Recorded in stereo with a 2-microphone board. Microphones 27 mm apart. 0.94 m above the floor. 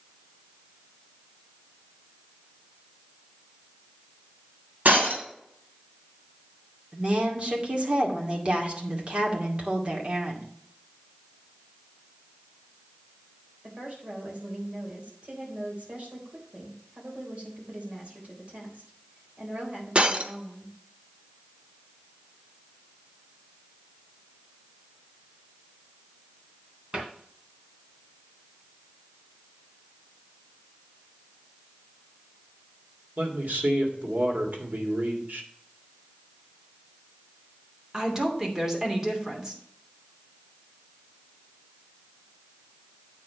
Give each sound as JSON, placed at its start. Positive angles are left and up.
{"t": 4.8, "sound": "breaking glass", "side_deg": -80, "distance_m": 2.5}
{"t": 6.9, "sound": "a woman speaking", "side_deg": -40, "distance_m": 2.0}
{"t": 13.6, "sound": "a woman speaking", "side_deg": -50, "distance_m": 3.5}
{"t": 19.9, "sound": "breaking glass", "side_deg": -40, "distance_m": 0.7}
{"t": 26.9, "sound": "a cupboard door", "side_deg": -35, "distance_m": 2.5}
{"t": 33.2, "sound": "a man speaking", "side_deg": -80, "distance_m": 1.9}
{"t": 37.9, "sound": "a woman speaking", "side_deg": -25, "distance_m": 2.5}